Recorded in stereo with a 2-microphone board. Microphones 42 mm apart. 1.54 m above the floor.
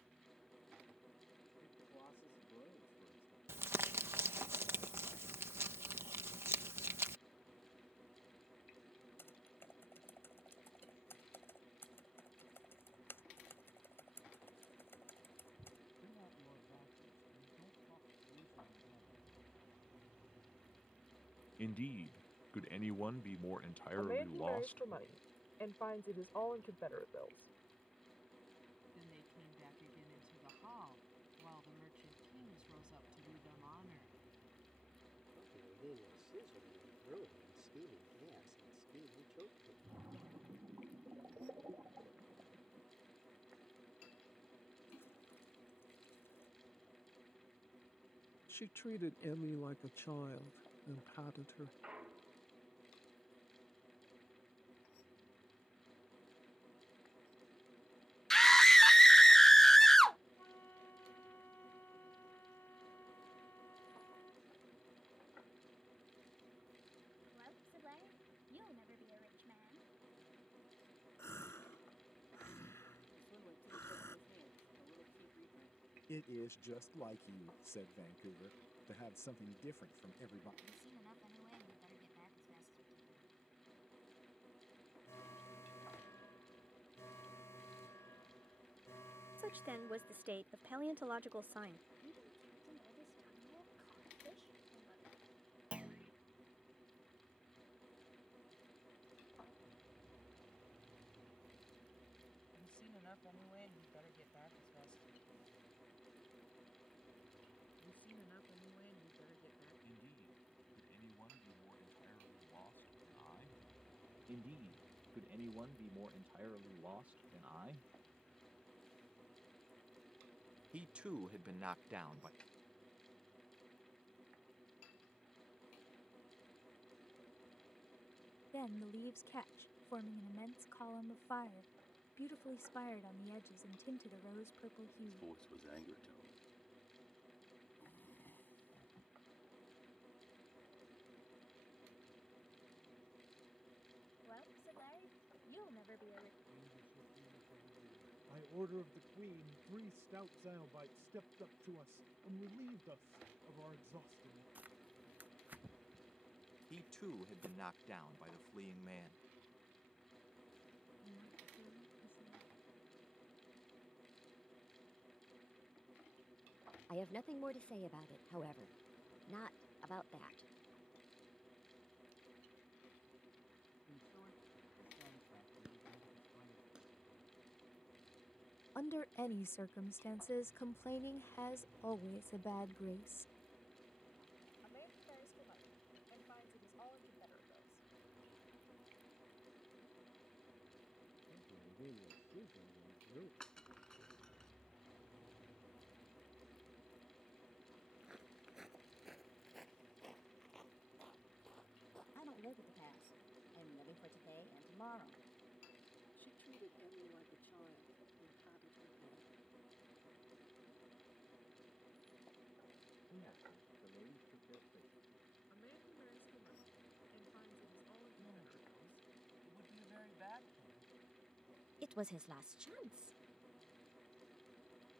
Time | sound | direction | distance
1.6 | a man speaking | 85° left | ?
3.5 | crumpling | 65° right (ahead or behind) | ?
9.2 | typing on a keyboard | 60° left (ahead or behind) | ?
16.0 | a man speaking | 80° left | ?
21.6 | a man speaking | 30° left (ahead or behind) | ?
24.0 | a woman speaking | 45° left (ahead or behind) | ?
28.9 | a woman speaking | 20° right (ahead or behind) | ?
35.4 | a man speaking | 10° right (ahead or behind) | ?
39.8 | a splash | 60° right (ahead or behind) | ?
44.8 | a toilet flushing | 60° left (ahead or behind) | ?
48.5 | a woman speaking | 65° left (ahead or behind) | ?
51.8 | a clunk | 25° right (ahead or behind) | ?
58.3 | a scream | 10° left (ahead or behind) | ?
60.4 | a flute | 50° left (ahead or behind) | ?
67.3 | a woman speaking | 45° right (ahead or behind) | ?
71.2 | a gasp | 80° left | ?
73.2 | a man speaking | 50° left (ahead or behind) | ?
76.1 | a man speaking | 80° left | ?
80.6 | a woman speaking | 5° right (ahead or behind) | ?
85.1 | an alarm | 90° left | ?
89.4 | a woman speaking | 40° right (ahead or behind) | ?
91.9 | a woman speaking | 5° right (ahead or behind) | ?
95.7 | a clunk | 25° right (ahead or behind) | ?
102.5 | a woman speaking | 20° left (ahead or behind) | ?
107.8 | a woman speaking | 35° left (ahead or behind) | ?
109.8 | a man speaking | 45° left (ahead or behind) | ?
114.3 | a man speaking | 40° right (ahead or behind) | ?
120.7 | a man speaking | 25° right (ahead or behind) | ?
122.4 | a snare drum | 25° left (ahead or behind) | ?
128.5 | a woman speaking | 80° left | ?
135.0 | a man speaking | 20° left (ahead or behind) | ?
137.7 | a drawer | 45° left (ahead or behind) | ?
144.2 | a woman speaking | 75° left (ahead or behind) | ?
146.5 | a man speaking | 35° right (ahead or behind) | ?
148.3 | a man speaking | 75° right (ahead or behind) | ?
154.6 | tearing paper | 40° right (ahead or behind) | ?
156.7 | a man speaking | 15° left (ahead or behind) | ?
161.0 | a woman speaking | 55° left (ahead or behind) | ?
166.9 | a woman speaking | 25° left (ahead or behind) | ?
173.9 | a man speaking | 50° left (ahead or behind) | ?
175.7 | an explosion | 20° right (ahead or behind) | ?
178.8 | a woman speaking | 65° left (ahead or behind) | ?
184.6 | a woman speaking | 85° left | ?
191.3 | a man speaking | 85° left | ?
193.4 | breaking glass | 15° left (ahead or behind) | ?
197.9 | footsteps | 20° right (ahead or behind) | ?
202.2 | a woman speaking | 65° left (ahead or behind) | ?
206.2 | a woman speaking | 40° left (ahead or behind) | ?
213.1 | a man speaking | 70° left (ahead or behind) | ?
215.5 | a woman speaking | 50° left (ahead or behind) | ?
218.2 | a woman speaking | 10° right (ahead or behind) | ?
221.8 | a woman speaking | 20° right (ahead or behind) | ?